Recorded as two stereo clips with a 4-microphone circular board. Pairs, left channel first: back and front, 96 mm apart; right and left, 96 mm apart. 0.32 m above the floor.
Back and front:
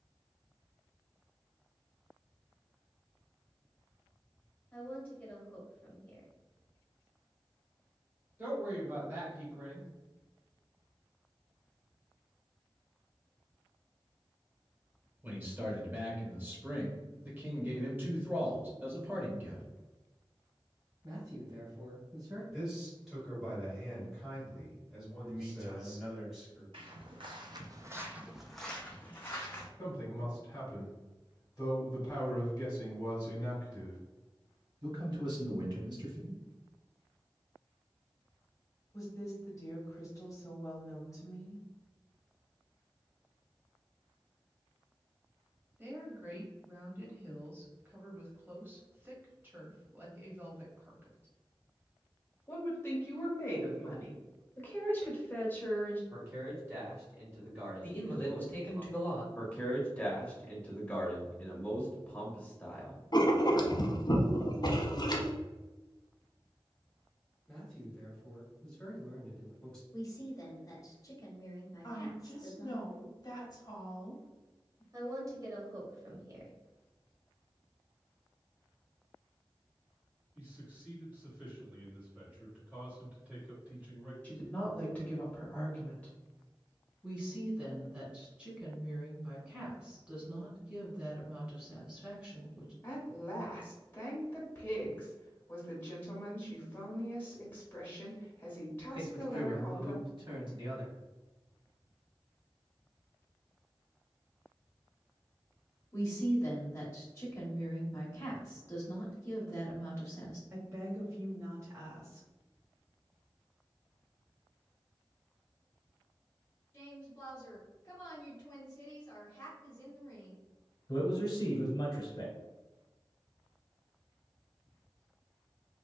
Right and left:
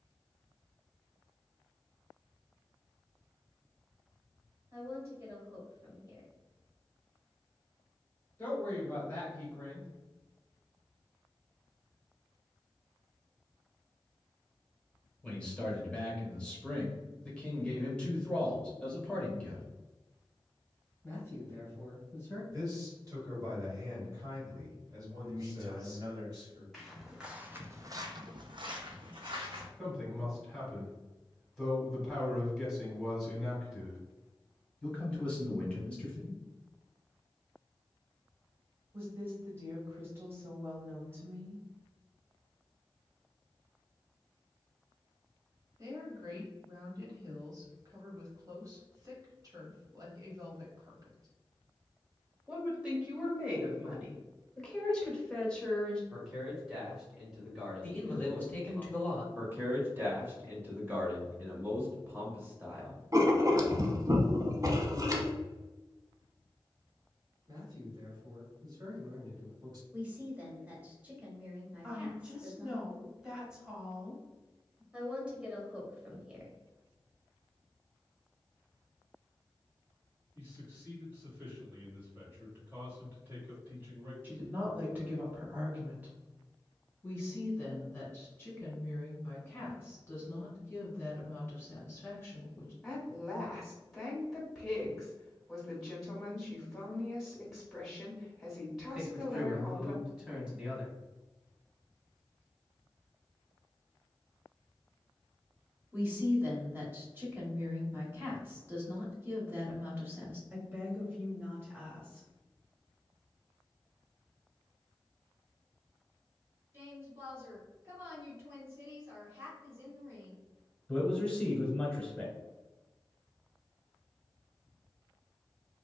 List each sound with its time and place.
4.7 s a woman speaking: 115° left, 1.7 m
8.4 s a woman speaking: 45° right, 1.4 m
15.2 s a man speaking: 30° right, 1.3 m
21.0 s a man speaking: 35° right, 1.6 m
22.5 s a man speaking: 85° left, 1.8 m
25.2 s a man speaking: 90° left, 1.5 m
26.7 s footsteps: 5° right, 0.8 m; by 29.7 s 120° left, 1.0 m
29.8 s a man speaking: 170° right, 1.4 m
34.8 s a man speaking: 15° right, 1.4 m
38.9 s a woman speaking: 140° left, 1.2 m
45.8 s a woman speaking: 60° left, 1.3 m
52.5 s a woman speaking: 155° left, 1.5 m
54.6 s a woman speaking: 150° right, 0.9 m
56.1 s a man speaking: 10° left, 1.5 m
57.8 s a man speaking: 135° right, 1.1 m
59.4 s a man speaking: 120° left, 1.1 m
63.1 s writing: 140° left, 0.6 m
67.5 s a man speaking: 100° left, 1.4 m
69.9 s a woman speaking: 155° left, 1.1 m
71.8 s a woman speaking: 170° left, 1.2 m
74.9 s a woman speaking: 15° left, 1.1 m
80.3 s a man speaking: 50° left, 1.5 m
84.2 s a woman speaking: 130° left, 1.2 m
87.0 s a woman speaking: 60° right, 1.5 m
92.8 s a woman speaking: straight behind, 1.4 m
98.9 s a man speaking: 10° left, 1.7 m
105.9 s a woman speaking: 140° left, 1.0 m
110.5 s a woman speaking: 35° left, 1.4 m
116.7 s a woman speaking: 130° left, 1.1 m
120.9 s a man speaking: 165° right, 1.3 m